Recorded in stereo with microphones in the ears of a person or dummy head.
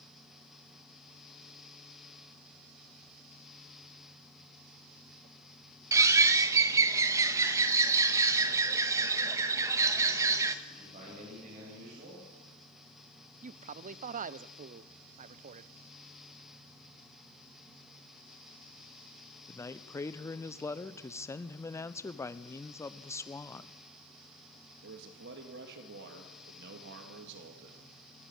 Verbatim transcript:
You probably thought I was a fool, I retorted. The knight prayed her in his letter to send him an answer by means of the swan. There was a flooding rush of water, but no harm resulted.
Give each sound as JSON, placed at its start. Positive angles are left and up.
{"t": 5.9, "sound": "a bird", "side_deg": -20, "distance_m": 1.7}
{"t": 10.7, "sound": "a man speaking", "side_deg": -45, "distance_m": 7.0}
{"t": 13.4, "sound": "a man speaking", "side_deg": -40, "distance_m": 0.6}
{"t": 19.5, "sound": "a man speaking", "side_deg": 15, "distance_m": 0.8}
{"t": 24.8, "sound": "a man speaking", "side_deg": -60, "distance_m": 2.0}